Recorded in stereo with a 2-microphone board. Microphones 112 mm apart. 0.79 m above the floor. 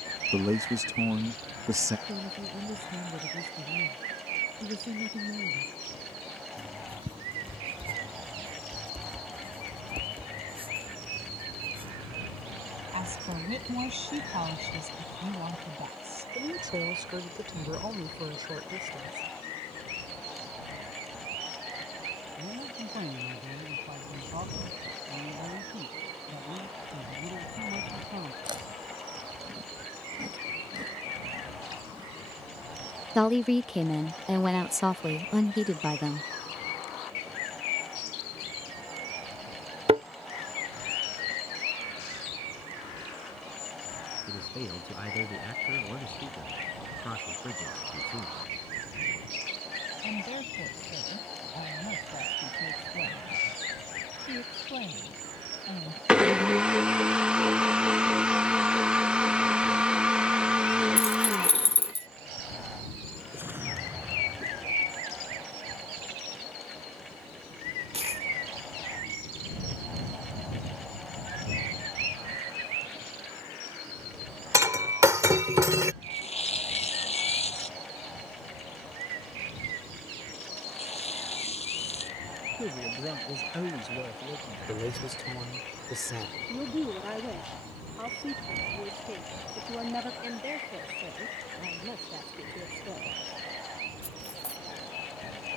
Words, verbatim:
The lace was torn, the sa- So if you understand what it is for you, you will say nothing more of it. Ask for a bit more shoe polishes if you want the best. The new trail skirted the timber only for a short distance. Let me complain, my dear, replied the doctor, and I repeat that we have a little too much of conflict. Dolly Reed came in and went out softly, unheeded by them. It has failed to either the actor or the speaker. Crosses bridges too soon. And therefore, sir, I must ask you to explain. To explain. And... Sylvia Grunt was always worth looking at. The lace was torn, the saddle. You'll do what I wish. I'll see to it you escape, but you are never, and therefore, sir, I must ask you to explain.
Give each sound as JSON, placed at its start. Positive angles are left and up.
{"t": 0.3, "sound": "a man speaking", "side_deg": -30}
{"t": 2.1, "sound": "a woman speaking", "side_deg": -70}
{"t": 6.6, "sound": "writing", "side_deg": -55}
{"t": 12.9, "sound": "a woman speaking", "side_deg": -70}
{"t": 16.4, "sound": "a woman speaking", "side_deg": -40}
{"t": 22.4, "sound": "a man speaking", "side_deg": -75}
{"t": 28.4, "sound": "chewing", "side_deg": -45}
{"t": 33.1, "sound": "a woman speaking", "side_deg": -5}
{"t": 39.9, "sound": "a thud", "side_deg": -65}
{"t": 44.3, "sound": "a man speaking", "side_deg": 10}
{"t": 50.0, "sound": "a woman speaking", "side_deg": 75}
{"t": 56.1, "sound": "a blender", "side_deg": -10}
{"t": 61.0, "sound": "keys jangling", "side_deg": 60}
{"t": 63.3, "sound": "an explosion", "side_deg": -20}
{"t": 67.9, "sound": "a dropped coin", "side_deg": -65}
{"t": 74.5, "sound": "breaking glass", "side_deg": -30}
{"t": 76.0, "sound": "tearing paper", "side_deg": 70}
{"t": 82.6, "sound": "a man speaking", "side_deg": 0}
{"t": 84.7, "sound": "a man speaking", "side_deg": 5}
{"t": 86.4, "sound": "a woman speaking", "side_deg": -10}
{"t": 90.2, "sound": "a woman speaking", "side_deg": -20}
{"t": 94.0, "sound": "cutlery clinking", "side_deg": 70}